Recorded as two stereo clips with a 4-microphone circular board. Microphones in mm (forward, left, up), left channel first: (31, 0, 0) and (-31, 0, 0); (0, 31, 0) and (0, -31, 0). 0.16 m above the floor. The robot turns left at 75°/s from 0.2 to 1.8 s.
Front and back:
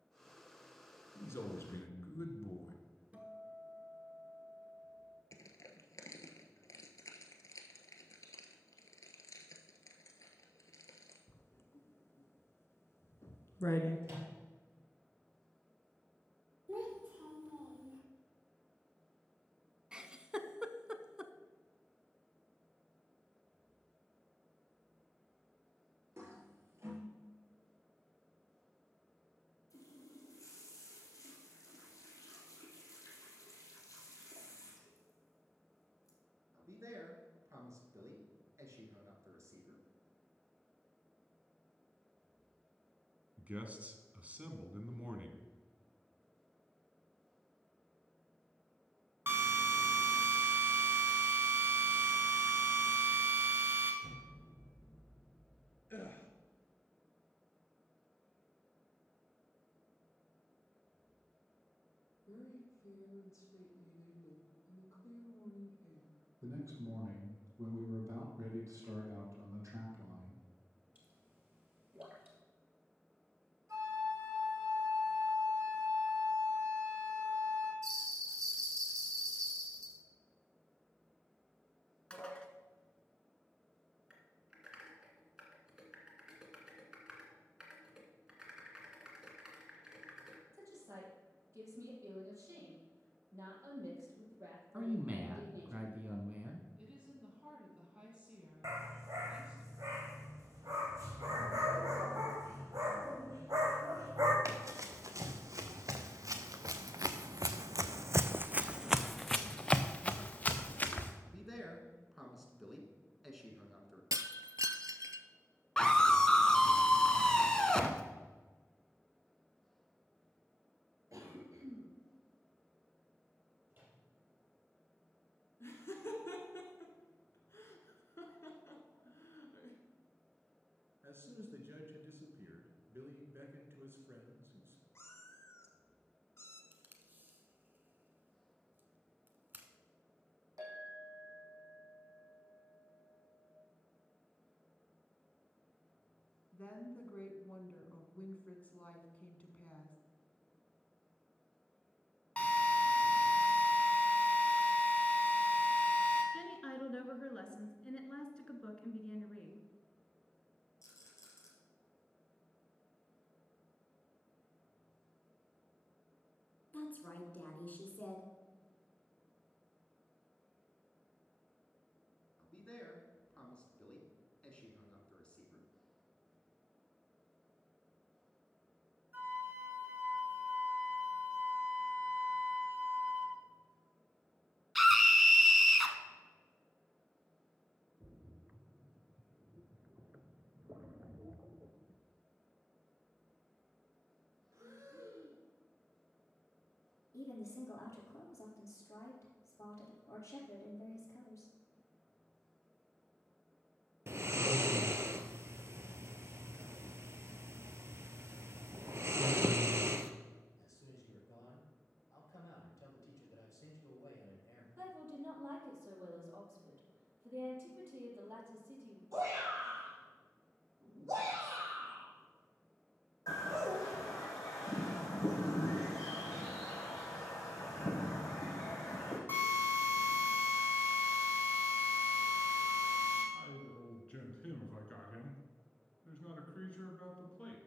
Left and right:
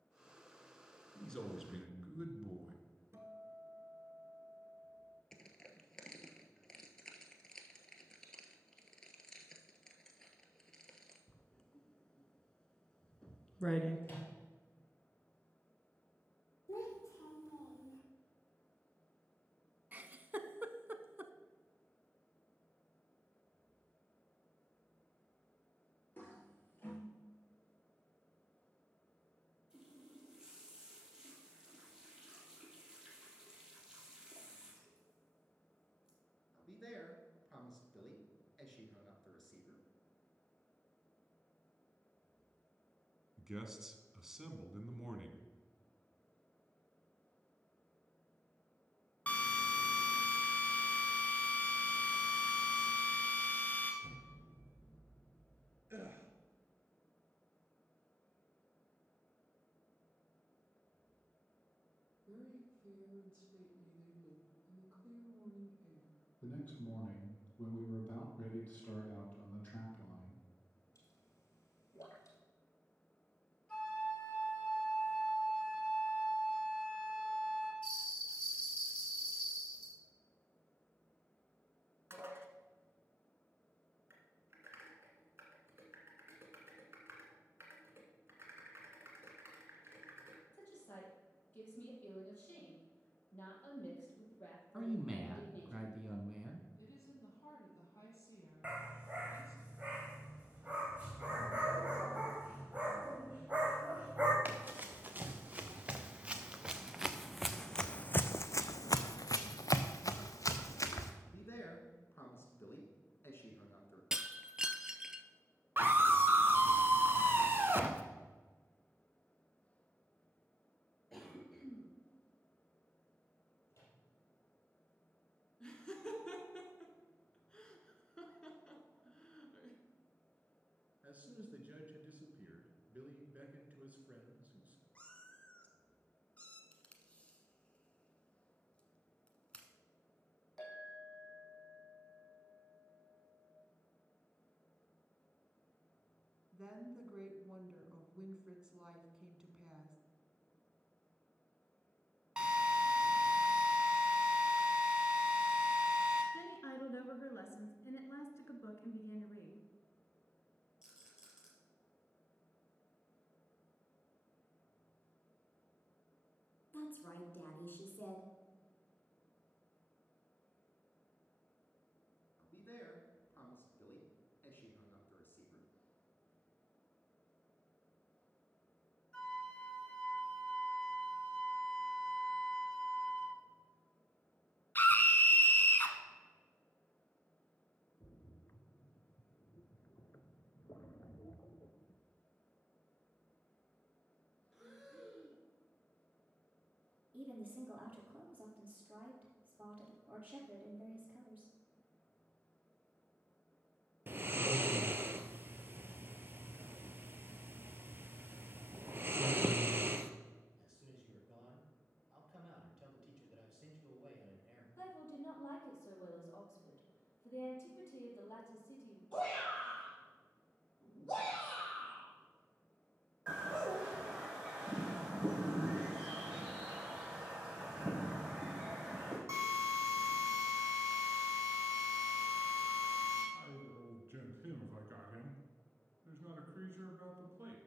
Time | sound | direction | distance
1.1 | a man speaking | 30° left | 1.7 m
3.1 | a guitar | 120° right | 1.6 m
5.3 | crushing | 10° left | 1.2 m
11.3 | writing | 15° left | 1.0 m
14.0 | a microwave | 140° left | 3 m
16.7 | a child speaking | 125° left | 3.5 m
19.9 | a giggle | 115° right | 0.6 m
26.2 | a toilet flushing | 145° left | 2.5 m
29.7 | a running tap | 15° right | 3 m
36.5 | a man speaking | 175° left | 2.5 m
43.4 | a man speaking | 165° right | 1.1 m
49.3 | a drill | 145° left | 1.4 m
54.0 | an explosion | 70° right | 1.9 m
55.9 | a gasp | 50° right | 1.1 m
62.3 | a woman speaking | 35° right | 4 m
66.4 | a man speaking | 150° left | 4 m
71.0 | a pop | 120° left | 2.5 m
73.7 | a flute | 160° left | 3.5 m
77.8 | a bell | 160° left | 3 m
82.1 | dishes clattering | 65° right | 1.2 m
84.1 | typing on a keyboard | 105° right | 2 m
90.5 | a woman speaking | 150° left | 4 m
94.7 | a man speaking | 160° right | 1.1 m
96.8 | a woman speaking | 115° left | 3.5 m
98.6 | a dog barking | 160° right | 2.5 m
104.5 | running footsteps | 150° right | 2 m
111.2 | a man speaking | 95° left | 1.7 m
114.1 | breaking glass | 170° right | 0.7 m
115.8 | a scream | 70° right | 1.3 m
121.1 | a cough | 175° left | 3 m
123.7 | a microwave | 125° left | 4.5 m
125.6 | laughter | 15° left | 2 m
131.0 | a man speaking | 145° right | 1.9 m
134.9 | a cat meowing | 25° left | 1.2 m
136.7 | tape being pulled | 145° left | 1.2 m
140.6 | a clink | 170° left | 4.5 m
146.5 | a woman speaking | 25° right | 1.3 m
152.4 | a drill | 35° right | 1.5 m
156.3 | a woman speaking | 70° left | 1.5 m
160.8 | a rattle | 15° right | 4 m
166.7 | a woman speaking | 50° left | 1.9 m
172.4 | a man speaking | 60° left | 1.9 m
179.1 | a flute | 150° left | 2.0 m
184.8 | a scream | 95° left | 1.2 m
188.0 | a splash | 125° left | 0.6 m
194.5 | breathing | 175° right | 1.9 m
197.1 | a woman speaking | 30° right | 4.5 m
204.1 | snoring | 140° right | 0.8 m
210.6 | a man speaking | 20° right | 4.5 m
214.8 | a woman speaking | 135° left | 4 m
219.1 | a shout | 150° left | 5.5 m
223.3 | a bird | 20° right | 4.5 m
229.3 | a drill | 55° right | 2.5 m
233.3 | a man speaking | 60° right | 2.5 m